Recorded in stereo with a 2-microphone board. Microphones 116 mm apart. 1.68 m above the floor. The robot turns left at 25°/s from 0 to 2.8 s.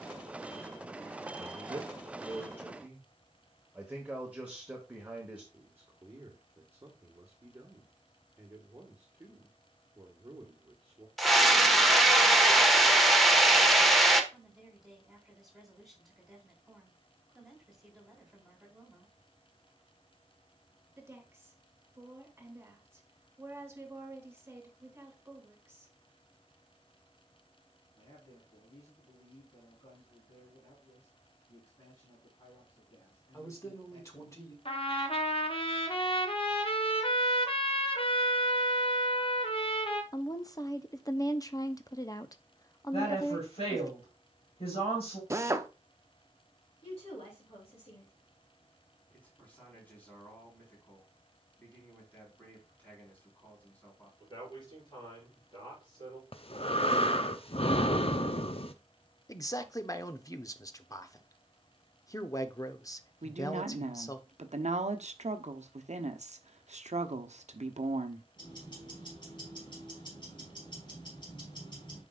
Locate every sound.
1.4 s a man speaking: 135° right, 1.3 m; by 5.4 s 170° right, 1.3 m
5.5 s a man speaking: 25° right (ahead or behind), 1.5 m
11.2 s a scream: centre (ahead or behind), 1.4 m
14.3 s a woman speaking: 5° right (ahead or behind), 4 m
21.0 s a woman speaking: 20° right (ahead or behind), 3 m
27.9 s a man speaking: 35° left (ahead or behind), 4 m
33.3 s a man speaking: 25° left (ahead or behind), 2 m
34.6 s a trumpet: 50° left (ahead or behind), 1.0 m
40.1 s a woman speaking: 30° left (ahead or behind), 0.6 m
42.9 s a woman speaking: 55° left (ahead or behind), 4.5 m
45.3 s a drill: 25° right (ahead or behind), 0.6 m
46.8 s a woman speaking: 60° left (ahead or behind), 2.5 m
49.1 s a man speaking: 15° left (ahead or behind), 4.5 m
54.2 s a man speaking: 40° left (ahead or behind), 5.5 m
56.3 s breathing: 55° left (ahead or behind), 0.6 m
59.3 s a man speaking: 30° left (ahead or behind), 0.7 m
63.2 s a woman speaking: 75° right (ahead or behind), 0.8 m
68.4 s ticking: 40° left (ahead or behind), 4.5 m